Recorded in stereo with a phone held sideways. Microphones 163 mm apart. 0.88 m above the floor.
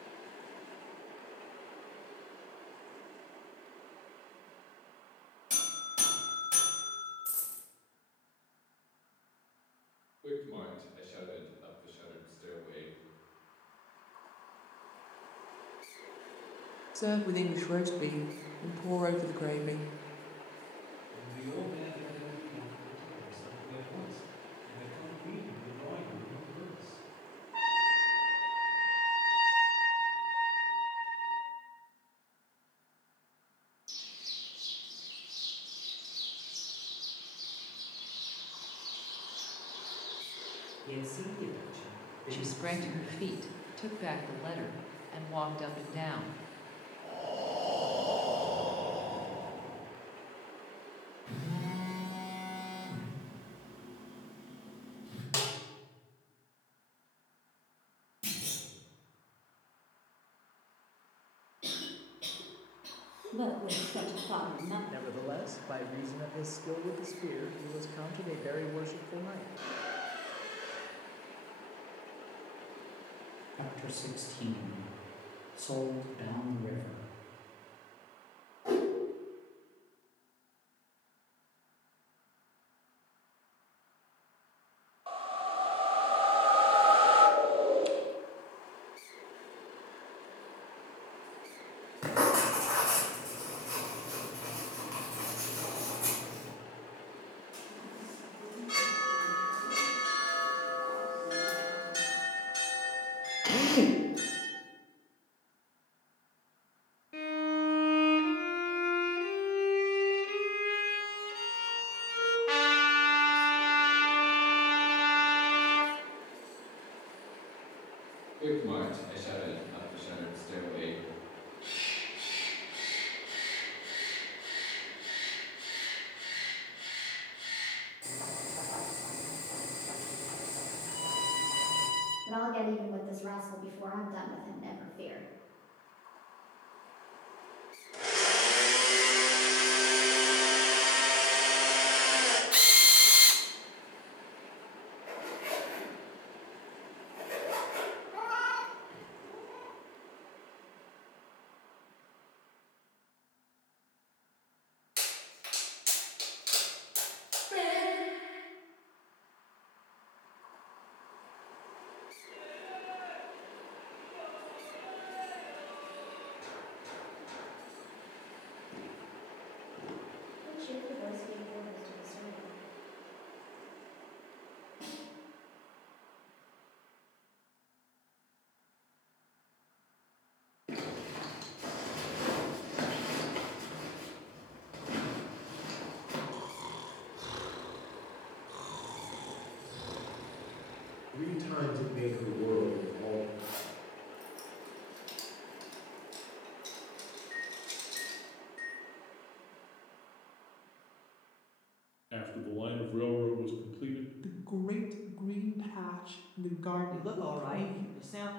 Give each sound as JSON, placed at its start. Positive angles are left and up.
{"t": 5.5, "sound": "a buzzer", "side_deg": -55, "distance_m": 2.5}
{"t": 7.2, "sound": "a dropped coin", "side_deg": 20, "distance_m": 1.0}
{"t": 10.2, "sound": "a man speaking", "side_deg": -60, "distance_m": 3.0}
{"t": 16.9, "sound": "a woman speaking", "side_deg": 20, "distance_m": 0.6}
{"t": 21.1, "sound": "a man speaking", "side_deg": -85, "distance_m": 3.0}
{"t": 27.5, "sound": "a trumpet", "side_deg": -15, "distance_m": 1.7}
{"t": 33.9, "sound": "a bird", "side_deg": -20, "distance_m": 1.0}
{"t": 40.9, "sound": "a man speaking", "side_deg": -20, "distance_m": 1.8}
{"t": 42.3, "sound": "a woman speaking", "side_deg": 5, "distance_m": 0.8}
{"t": 47.0, "sound": "breathing", "side_deg": -45, "distance_m": 1.7}
{"t": 51.3, "sound": "a phone buzzing", "side_deg": -45, "distance_m": 2.5}
{"t": 55.3, "sound": "a snare drum", "side_deg": 15, "distance_m": 1.2}
{"t": 58.2, "sound": "a clunk", "side_deg": -35, "distance_m": 2.5}
{"t": 61.6, "sound": "a cough", "side_deg": -50, "distance_m": 1.6}
{"t": 63.3, "sound": "a woman speaking", "side_deg": -40, "distance_m": 0.8}
{"t": 64.9, "sound": "a man speaking", "side_deg": -20, "distance_m": 0.5}
{"t": 69.6, "sound": "a squeak", "side_deg": -20, "distance_m": 2.0}
{"t": 73.6, "sound": "a man speaking", "side_deg": 50, "distance_m": 1.0}
{"t": 78.7, "sound": "a whoosh", "side_deg": -20, "distance_m": 1.6}
{"t": 85.1, "sound": "a whoosh", "side_deg": -35, "distance_m": 0.6}
{"t": 92.0, "sound": "writing", "side_deg": -20, "distance_m": 2.0}
{"t": 97.5, "sound": "a chime", "side_deg": -25, "distance_m": 2.5}
{"t": 103.4, "sound": "a drill", "side_deg": 25, "distance_m": 0.7}
{"t": 107.1, "sound": "a violin", "side_deg": 75, "distance_m": 0.7}
{"t": 112.5, "sound": "a trumpet", "side_deg": 0, "distance_m": 1.4}
{"t": 118.4, "sound": "a man speaking", "side_deg": -45, "distance_m": 3.0}
{"t": 121.6, "sound": "a bird", "side_deg": 30, "distance_m": 0.8}
{"t": 128.0, "sound": "boiling", "side_deg": -45, "distance_m": 2.0}
{"t": 130.9, "sound": "a violin", "side_deg": -60, "distance_m": 1.2}
{"t": 132.3, "sound": "a woman speaking", "side_deg": -35, "distance_m": 1.7}
{"t": 137.9, "sound": "a blender", "side_deg": 0, "distance_m": 1.3}
{"t": 142.5, "sound": "a drill", "side_deg": -10, "distance_m": 0.6}
{"t": 145.1, "sound": "a zipper", "side_deg": -65, "distance_m": 2.5}
{"t": 148.1, "sound": "a cat meowing", "side_deg": 5, "distance_m": 0.6}
{"t": 155.0, "sound": "a pop", "side_deg": -75, "distance_m": 3.0}
{"t": 157.5, "sound": "singing", "side_deg": -55, "distance_m": 2.0}
{"t": 162.3, "sound": "singing", "side_deg": -40, "distance_m": 3.0}
{"t": 166.4, "sound": "a gunshot", "side_deg": -75, "distance_m": 1.7}
{"t": 168.7, "sound": "tapping", "side_deg": 50, "distance_m": 1.2}
{"t": 170.4, "sound": "a woman speaking", "side_deg": -80, "distance_m": 2.5}
{"t": 174.8, "sound": "a snare drum", "side_deg": -50, "distance_m": 2.0}
{"t": 180.7, "sound": "a zipper", "side_deg": -60, "distance_m": 1.5}
{"t": 186.3, "sound": "snoring", "side_deg": -20, "distance_m": 0.6}
{"t": 191.1, "sound": "a man speaking", "side_deg": 70, "distance_m": 1.3}
{"t": 193.4, "sound": "a zipper", "side_deg": -25, "distance_m": 1.3}
{"t": 197.3, "sound": "a microwave", "side_deg": -80, "distance_m": 2.0}
{"t": 202.1, "sound": "a man speaking", "side_deg": 40, "distance_m": 0.8}
{"t": 204.2, "sound": "a woman speaking", "side_deg": 30, "distance_m": 0.9}
{"t": 206.9, "sound": "a man speaking", "side_deg": -5, "distance_m": 0.8}